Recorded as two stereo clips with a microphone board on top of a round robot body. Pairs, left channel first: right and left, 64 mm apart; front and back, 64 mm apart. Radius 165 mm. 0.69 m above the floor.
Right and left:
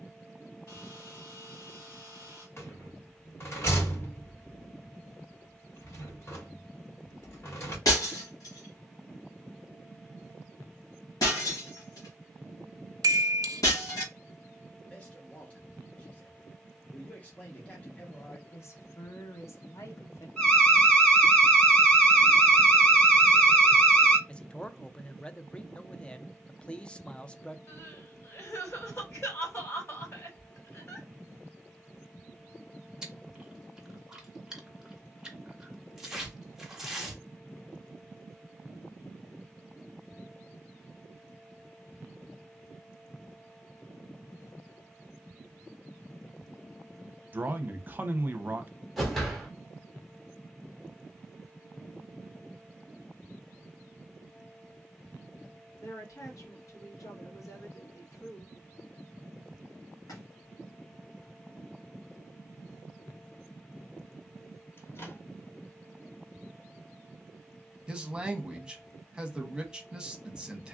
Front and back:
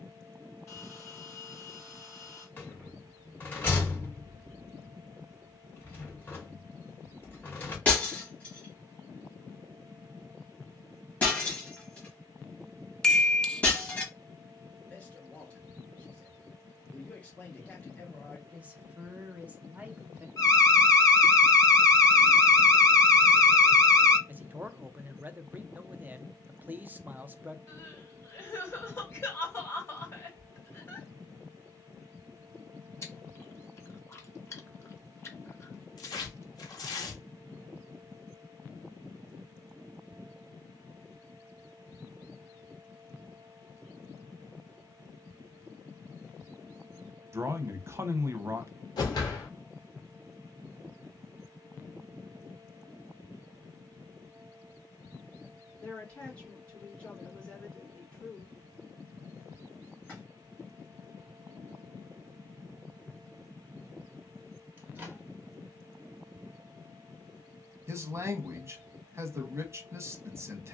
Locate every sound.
0.7 s a bell: 45° right, 2.0 m
2.6 s a rattle: 55° right, 2 m
7.8 s breaking glass: 70° right, 1.0 m
13.0 s a chime: 80° left, 0.5 m
14.9 s a man speaking: 45° right, 1.2 m
18.5 s a woman speaking: 120° right, 1.0 m
20.4 s an alarm: 20° right, 1.7 m
24.3 s a man speaking: 150° right, 0.5 m
27.7 s crying: 50° right, 2.5 m
33.0 s chewing: 10° left, 1.2 m
36.0 s tearing paper: 5° left, 0.8 m
47.3 s a man speaking: 145° left, 0.7 m
49.0 s a whoosh: 5° right, 0.9 m
55.8 s a woman speaking: 70° right, 1.7 m
60.1 s a splash: 70° right, 1.8 m
64.8 s a microwave: 130° right, 1.2 m
67.9 s a man speaking: 160° left, 1.0 m